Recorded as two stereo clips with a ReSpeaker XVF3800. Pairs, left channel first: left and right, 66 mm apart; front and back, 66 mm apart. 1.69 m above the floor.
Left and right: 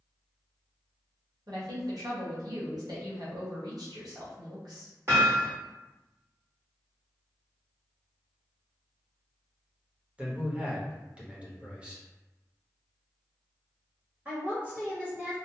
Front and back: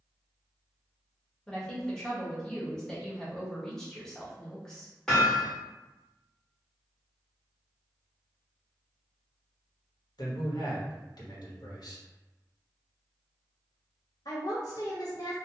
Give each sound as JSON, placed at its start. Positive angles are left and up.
{"t": 1.5, "sound": "a woman speaking", "azimuth_deg": -80, "distance_m": 1.4}
{"t": 5.1, "sound": "hammering", "azimuth_deg": -80, "distance_m": 1.7}
{"t": 10.2, "sound": "a man speaking", "azimuth_deg": -15, "distance_m": 1.0}
{"t": 14.2, "sound": "a woman speaking", "azimuth_deg": -15, "distance_m": 1.2}